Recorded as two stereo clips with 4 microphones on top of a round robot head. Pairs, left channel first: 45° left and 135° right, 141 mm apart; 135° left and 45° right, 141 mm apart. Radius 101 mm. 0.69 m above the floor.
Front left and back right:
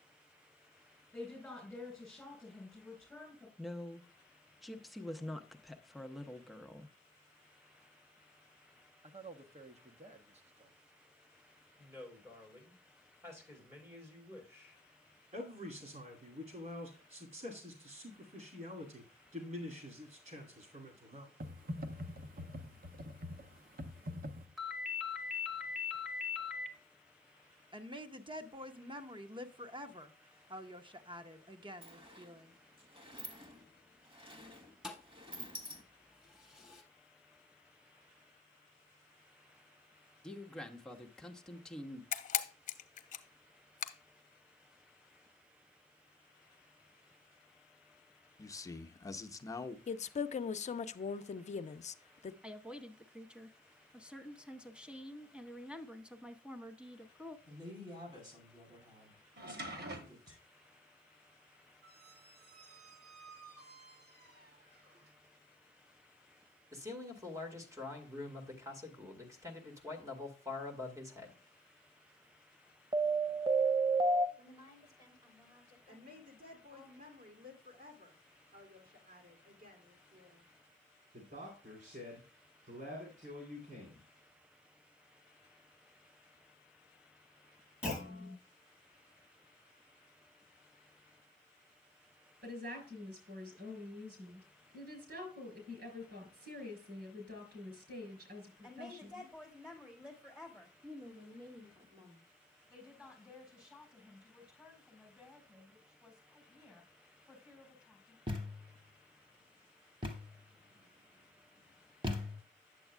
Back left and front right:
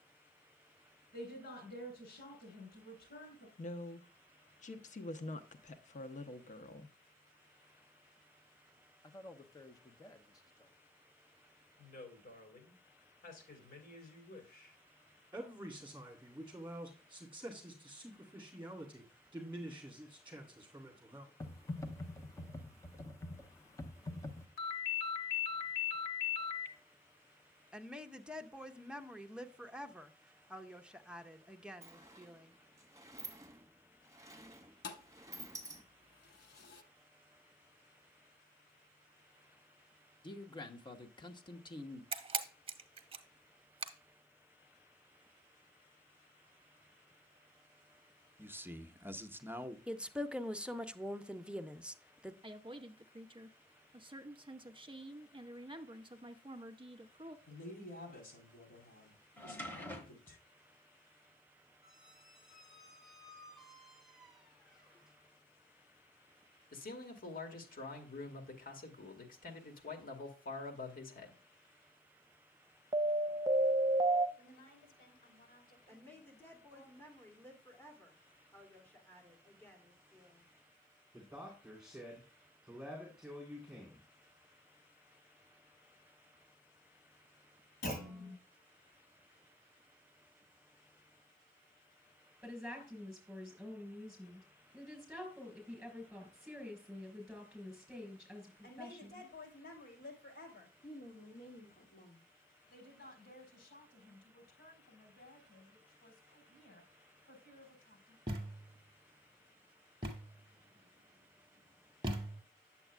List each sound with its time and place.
1.1 s a woman speaking: 130° left, 3.5 m
3.6 s a woman speaking: 135° left, 0.8 m
9.0 s a man speaking: 165° right, 1.0 m
11.8 s a woman speaking: 150° left, 4 m
15.3 s a man speaking: 120° right, 2.0 m
21.4 s typing on a keyboard: 155° right, 0.8 m
24.6 s a ringtone: 135° left, 1.2 m
27.7 s a woman speaking: 120° right, 0.8 m
31.8 s a sliding door: 105° right, 1.3 m
34.8 s a thud: 140° left, 1.0 m
40.2 s a man speaking: 125° left, 1.1 m
42.1 s a camera shutter: 10° left, 0.8 m
48.4 s a man speaking: 15° left, 0.8 m
49.9 s a woman speaking: 40° left, 0.7 m
52.4 s a woman speaking: 60° right, 1.0 m
57.5 s a woman speaking: 160° left, 6 m
59.4 s a drawer: 145° right, 1.1 m
61.8 s a squeak: 130° right, 1.3 m
66.7 s a man speaking: 155° left, 2 m
72.9 s an alarm: 100° right, 1.0 m
74.4 s a woman speaking: 155° left, 3.5 m
75.9 s a woman speaking: 150° right, 2.5 m
81.1 s a man speaking: 125° right, 3 m
87.8 s a clunk: 140° left, 5.5 m
92.4 s a woman speaking: 130° right, 4.5 m
98.6 s a woman speaking: 140° left, 3.5 m
100.8 s a woman speaking: 165° left, 1.8 m
102.7 s a woman speaking: 140° left, 4.5 m
108.3 s a thud: 90° right, 0.6 m